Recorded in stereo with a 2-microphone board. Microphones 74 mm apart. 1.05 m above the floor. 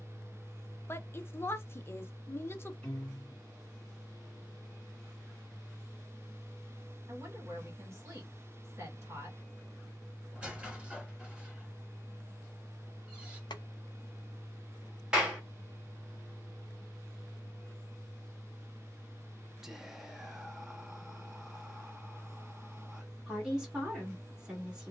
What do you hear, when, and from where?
0.9 s a woman speaking: 30° left (ahead or behind), 0.5 m
2.8 s a piano: 15° left (ahead or behind), 1.8 m
7.1 s a woman speaking: 40° right (ahead or behind), 1.7 m
10.3 s a squeak: 15° right (ahead or behind), 1.9 m
13.5 s boiling: 80° left, 0.6 m
15.1 s a clap: 10° right (ahead or behind), 1.3 m
19.6 s whispering: 5° right (ahead or behind), 0.8 m
23.3 s a woman speaking: 10° right (ahead or behind), 1.6 m